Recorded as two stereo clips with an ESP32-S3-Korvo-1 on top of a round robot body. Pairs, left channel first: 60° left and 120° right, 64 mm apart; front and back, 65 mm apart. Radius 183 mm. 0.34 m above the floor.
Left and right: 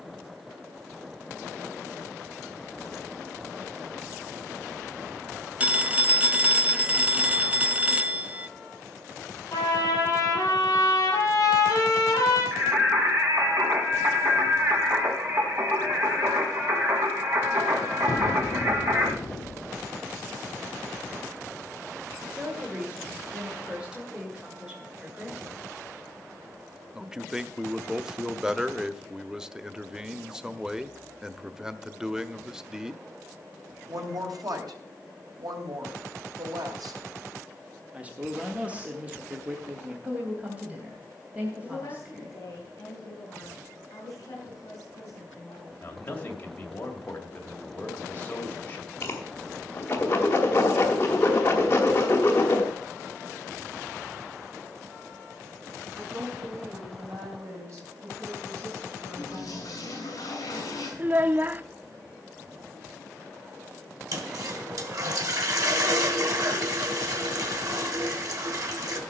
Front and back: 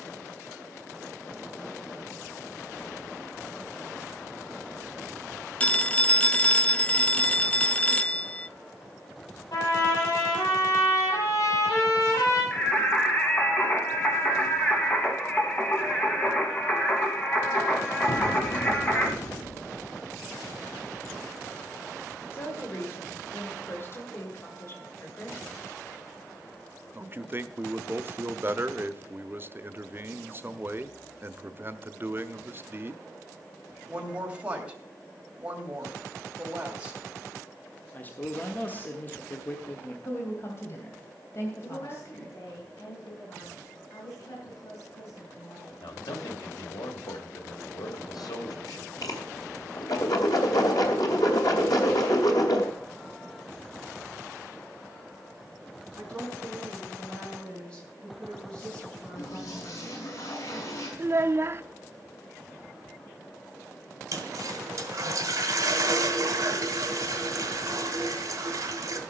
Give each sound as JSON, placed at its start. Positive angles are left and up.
{"t": 5.6, "sound": "a phone ringing", "azimuth_deg": -65, "distance_m": 0.7}
{"t": 9.5, "sound": "a trumpet", "azimuth_deg": 25, "distance_m": 7.0}
{"t": 12.5, "sound": "singing", "azimuth_deg": -70, "distance_m": 1.8}
{"t": 18.1, "sound": "an explosion", "azimuth_deg": 40, "distance_m": 0.7}
{"t": 22.3, "sound": "a woman speaking", "azimuth_deg": -50, "distance_m": 2.5}
{"t": 26.9, "sound": "a man speaking", "azimuth_deg": 165, "distance_m": 0.9}
{"t": 33.9, "sound": "a woman speaking", "azimuth_deg": -115, "distance_m": 2.5}
{"t": 37.9, "sound": "a man speaking", "azimuth_deg": -55, "distance_m": 1.6}
{"t": 40.0, "sound": "a woman speaking", "azimuth_deg": -50, "distance_m": 2.5}
{"t": 41.6, "sound": "a woman speaking", "azimuth_deg": 25, "distance_m": 6.0}
{"t": 45.8, "sound": "a man speaking", "azimuth_deg": -5, "distance_m": 2.5}
{"t": 49.0, "sound": "a whoosh", "azimuth_deg": 5, "distance_m": 2.5}
{"t": 56.0, "sound": "a woman speaking", "azimuth_deg": -80, "distance_m": 4.0}
{"t": 59.2, "sound": "a toilet flushing", "azimuth_deg": 25, "distance_m": 6.0}
{"t": 61.0, "sound": "a child speaking", "azimuth_deg": -165, "distance_m": 0.5}
{"t": 64.1, "sound": "a toilet flushing", "azimuth_deg": -145, "distance_m": 2.5}